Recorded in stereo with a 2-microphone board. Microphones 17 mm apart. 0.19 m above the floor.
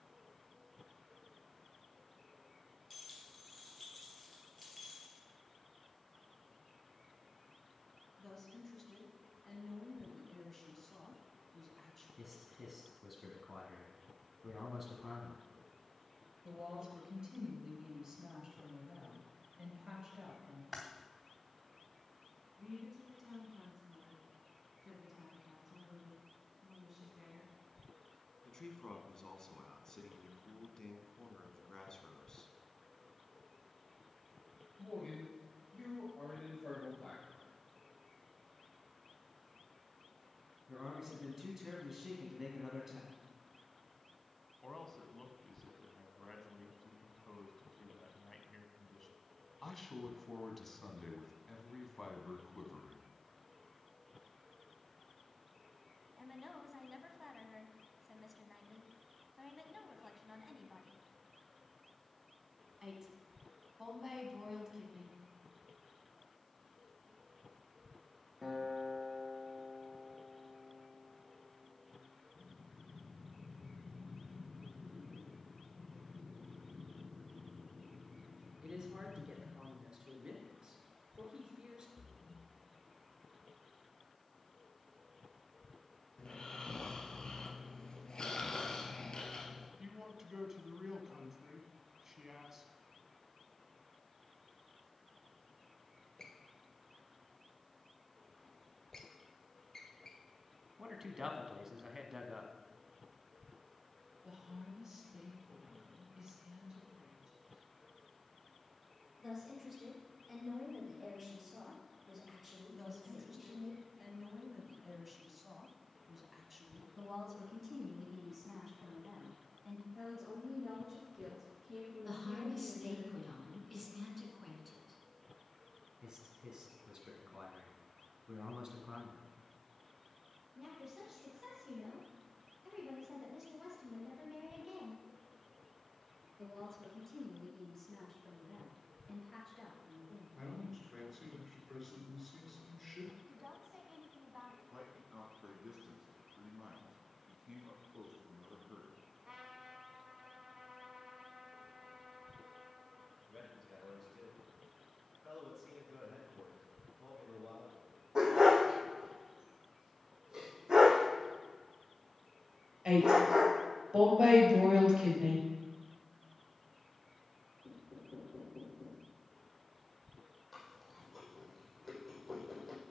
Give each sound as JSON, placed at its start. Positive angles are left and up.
{"t": 2.9, "sound": "keys jangling", "side_deg": 5, "distance_m": 5.0}
{"t": 8.2, "sound": "a woman speaking", "side_deg": 20, "distance_m": 1.2}
{"t": 12.2, "sound": "a man speaking", "side_deg": -5, "distance_m": 1.3}
{"t": 16.4, "sound": "a woman speaking", "side_deg": -45, "distance_m": 2.5}
{"t": 20.7, "sound": "typing on a keyboard", "side_deg": 0, "distance_m": 3.5}
{"t": 22.6, "sound": "a woman speaking", "side_deg": -5, "distance_m": 1.3}
{"t": 28.4, "sound": "a man speaking", "side_deg": 40, "distance_m": 1.3}
{"t": 34.8, "sound": "a man speaking", "side_deg": 35, "distance_m": 3.5}
{"t": 40.7, "sound": "a man speaking", "side_deg": -20, "distance_m": 1.8}
{"t": 44.6, "sound": "a man speaking", "side_deg": 25, "distance_m": 1.0}
{"t": 49.6, "sound": "a man speaking", "side_deg": 15, "distance_m": 1.1}
{"t": 56.2, "sound": "a woman speaking", "side_deg": 0, "distance_m": 1.0}
{"t": 62.8, "sound": "a woman speaking", "side_deg": -25, "distance_m": 1.8}
{"t": 68.4, "sound": "a guitar", "side_deg": -15, "distance_m": 3.5}
{"t": 72.3, "sound": "breathing", "side_deg": 15, "distance_m": 4.0}
{"t": 78.6, "sound": "a woman speaking", "side_deg": -60, "distance_m": 2.5}
{"t": 82.0, "sound": "a splash", "side_deg": 35, "distance_m": 1.8}
{"t": 86.2, "sound": "snoring", "side_deg": 60, "distance_m": 1.7}
{"t": 89.8, "sound": "a man speaking", "side_deg": -25, "distance_m": 1.2}
{"t": 96.2, "sound": "a squeak", "side_deg": 35, "distance_m": 1.6}
{"t": 100.8, "sound": "a man speaking", "side_deg": -30, "distance_m": 1.1}
{"t": 104.2, "sound": "a woman speaking", "side_deg": -40, "distance_m": 4.5}
{"t": 109.2, "sound": "a woman speaking", "side_deg": -10, "distance_m": 3.5}
{"t": 112.7, "sound": "a woman speaking", "side_deg": -5, "distance_m": 1.4}
{"t": 117.0, "sound": "a woman speaking", "side_deg": -10, "distance_m": 1.7}
{"t": 120.0, "sound": "a woman speaking", "side_deg": -10, "distance_m": 4.5}
{"t": 122.0, "sound": "a woman speaking", "side_deg": 0, "distance_m": 2.5}
{"t": 126.0, "sound": "a man speaking", "side_deg": -45, "distance_m": 1.7}
{"t": 130.6, "sound": "a woman speaking", "side_deg": -25, "distance_m": 4.5}
{"t": 136.4, "sound": "a woman speaking", "side_deg": 15, "distance_m": 3.0}
{"t": 140.3, "sound": "a man speaking", "side_deg": 5, "distance_m": 3.0}
{"t": 143.3, "sound": "a woman speaking", "side_deg": -25, "distance_m": 1.4}
{"t": 144.7, "sound": "a man speaking", "side_deg": -25, "distance_m": 1.4}
{"t": 149.2, "sound": "a trumpet", "side_deg": -30, "distance_m": 1.6}
{"t": 153.3, "sound": "a man speaking", "side_deg": 10, "distance_m": 2.0}
{"t": 158.2, "sound": "a dog barking", "side_deg": -50, "distance_m": 3.0}
{"t": 162.8, "sound": "a woman speaking", "side_deg": -65, "distance_m": 4.5}
{"t": 167.6, "sound": "knocking", "side_deg": 30, "distance_m": 2.0}
{"t": 170.5, "sound": "chewing", "side_deg": 0, "distance_m": 5.0}